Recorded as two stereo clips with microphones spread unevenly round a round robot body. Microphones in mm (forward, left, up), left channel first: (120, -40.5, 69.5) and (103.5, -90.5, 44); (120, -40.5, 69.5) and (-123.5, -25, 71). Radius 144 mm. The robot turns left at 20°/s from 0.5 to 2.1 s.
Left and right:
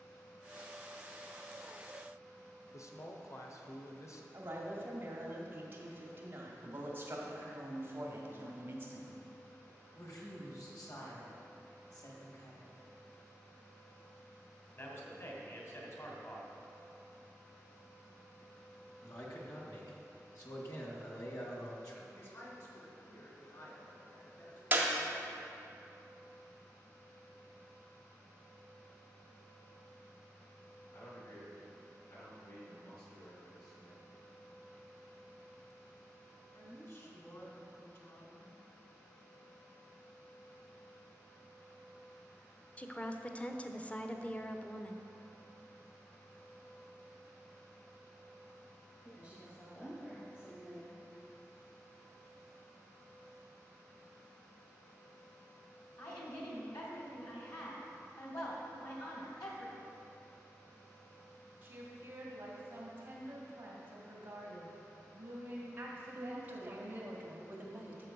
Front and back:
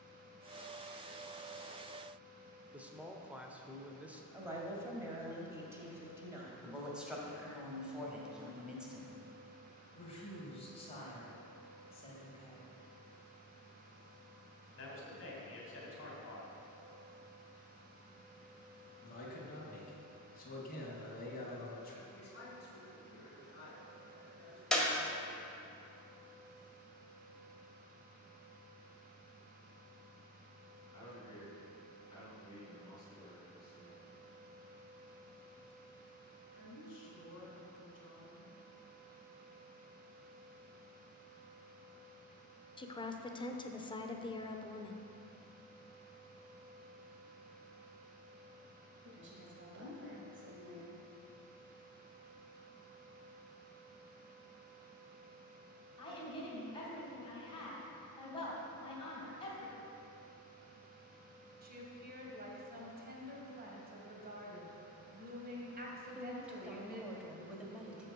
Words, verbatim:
The small class flew in this. Arrival from Maryland, eighteen fifty-nine. The bullet struck the colonel in the forehead, killing him instantly. Refuse, sire, said Riquet. That was the peg he had set his heart upon. But I could not make it, so again I lay out on a tree. His Highness would appear at the Nile at best. I don't agree with you. I don't believe in muscular enlistment. Are you sure, Uncle John? She crossed the tent to the side of the Arab woman. Then she must have left her, said Mary. I am giving you everything I have. My wealth, my honor, everything. She appeared like some tender plant of the garden, blooming accidentally amid with a melody.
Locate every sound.
2.7 s a man speaking: 95° left, 1.0 m
4.3 s a woman speaking: 105° right, 2.5 m
6.6 s a man speaking: 95° right, 2.5 m
9.9 s a woman speaking: 60° left, 2.5 m
14.8 s a man speaking: 25° left, 2.5 m
19.0 s a man speaking: 50° left, 2.5 m
22.1 s a man speaking: 45° left, 3.5 m
24.7 s a clap: 90° right, 1.8 m
30.9 s a man speaking: 70° left, 4 m
36.5 s a woman speaking: 35° left, 3 m
42.8 s a woman speaking: 25° right, 0.8 m
49.0 s a woman speaking: 145° left, 1.7 m
56.0 s a woman speaking: 65° left, 2.5 m
61.6 s a woman speaking: 135° right, 2.5 m
66.2 s a woman speaking: 100° right, 1.9 m